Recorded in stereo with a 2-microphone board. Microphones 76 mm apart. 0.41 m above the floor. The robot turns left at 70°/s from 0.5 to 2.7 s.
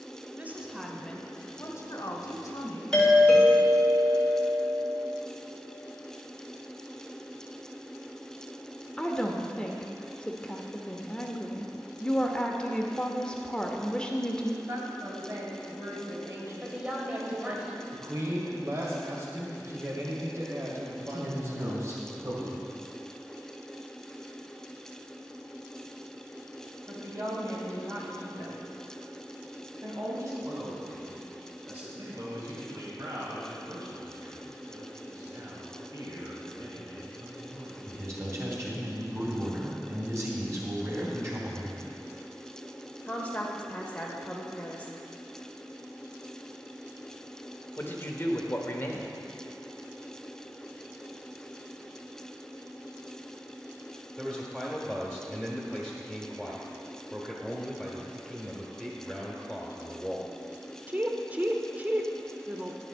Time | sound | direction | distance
0.3 | a woman speaking | 150° right | 1.2 m
2.9 | a doorbell | 10° left (ahead or behind) | 2.0 m
9.0 | a woman speaking | 15° left (ahead or behind) | 0.8 m
14.7 | a woman speaking | 40° right (ahead or behind) | 2 m
16.6 | a woman speaking | 15° right (ahead or behind) | 1.6 m
17.9 | a man speaking | 35° right (ahead or behind) | 2 m
21.0 | a man speaking | 40° right (ahead or behind) | 2.5 m
26.9 | a woman speaking | 45° right (ahead or behind) | 2.5 m
30.4 | a man speaking | 25° right (ahead or behind) | 3.5 m
32.0 | a man speaking | 55° right (ahead or behind) | 2.0 m
37.9 | a man speaking | 40° right (ahead or behind) | 2.5 m
43.1 | a woman speaking | 20° left (ahead or behind) | 1.2 m
47.8 | a man speaking | 30° left (ahead or behind) | 1.0 m
54.2 | a man speaking | 5° right (ahead or behind) | 1.3 m
60.9 | a woman speaking | 20° right (ahead or behind) | 0.8 m